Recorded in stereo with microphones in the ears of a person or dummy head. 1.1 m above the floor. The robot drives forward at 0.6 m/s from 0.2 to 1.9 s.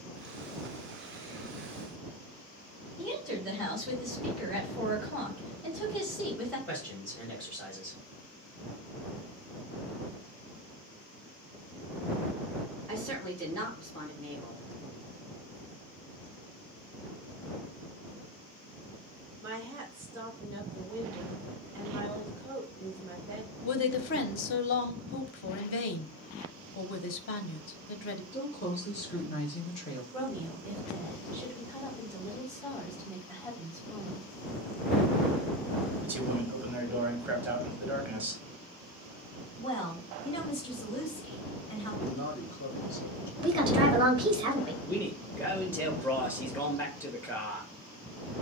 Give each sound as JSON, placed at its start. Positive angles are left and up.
{"t": 3.0, "sound": "a woman speaking", "side_deg": 0, "distance_m": 1.0}
{"t": 6.7, "sound": "a man speaking", "side_deg": 5, "distance_m": 1.5}
{"t": 12.9, "sound": "a woman speaking", "side_deg": 5, "distance_m": 0.9}
{"t": 19.4, "sound": "a woman speaking", "side_deg": -20, "distance_m": 0.6}
{"t": 23.6, "sound": "a woman speaking", "side_deg": 65, "distance_m": 0.6}
{"t": 28.3, "sound": "a woman speaking", "side_deg": 35, "distance_m": 0.7}
{"t": 30.1, "sound": "a woman speaking", "side_deg": 25, "distance_m": 1.2}
{"t": 36.0, "sound": "a man speaking", "side_deg": -10, "distance_m": 0.6}
{"t": 39.6, "sound": "a woman speaking", "side_deg": 25, "distance_m": 1.9}
{"t": 42.0, "sound": "a man speaking", "side_deg": 55, "distance_m": 1.1}
{"t": 43.4, "sound": "a woman speaking", "side_deg": -25, "distance_m": 0.7}
{"t": 44.9, "sound": "a man speaking", "side_deg": 10, "distance_m": 0.7}